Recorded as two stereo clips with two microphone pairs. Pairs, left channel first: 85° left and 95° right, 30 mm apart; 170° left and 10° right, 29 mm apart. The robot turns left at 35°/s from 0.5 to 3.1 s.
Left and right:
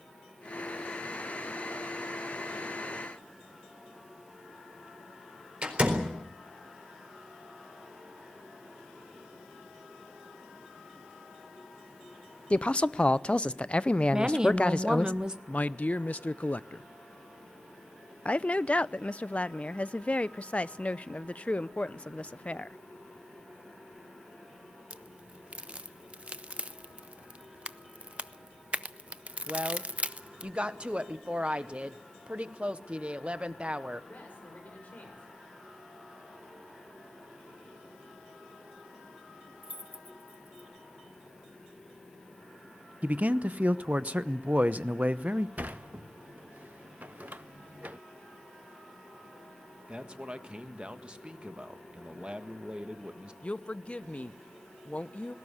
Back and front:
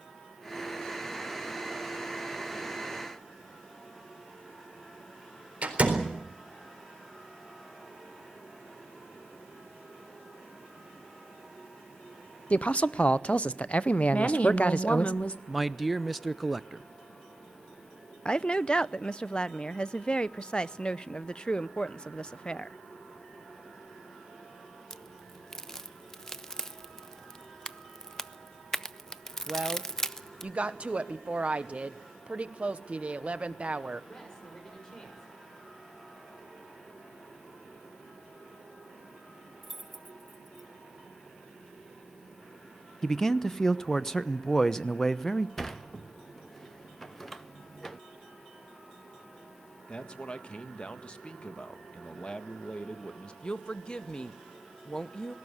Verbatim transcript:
The Apostle Paul tells us that every man Many must work out his own... Was... My dear Mister Collector, I have no doubt that Mister Vladimir has a very precise notion of the true importance of this affair. Well, you got to it before I did. Pretty close to the eleventh hour. Rest, never get a chance. He began to feel toward certain boys in a way very... That's what I came down to speak about in the lab-related witness. You'll forgive me, won't you?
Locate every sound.
5.6 s a door slam: 40° right, 4 m
12.5 s a man speaking: 130° left, 0.6 m
14.1 s a woman speaking: 155° right, 1.1 m
15.5 s a man speaking: 75° left, 0.6 m
18.2 s a woman speaking: 115° left, 0.5 m
24.9 s a crack: 115° right, 0.6 m
29.5 s a woman speaking: 45° right, 1.2 m
34.0 s a man speaking: 105° left, 7 m
39.6 s keys jangling: 90° right, 1.0 m
43.0 s a man speaking: 115° right, 0.8 m
45.6 s a sliding door: 105° right, 0.5 m
49.9 s a man speaking: 140° right, 1.4 m
53.4 s a woman speaking: 115° left, 0.6 m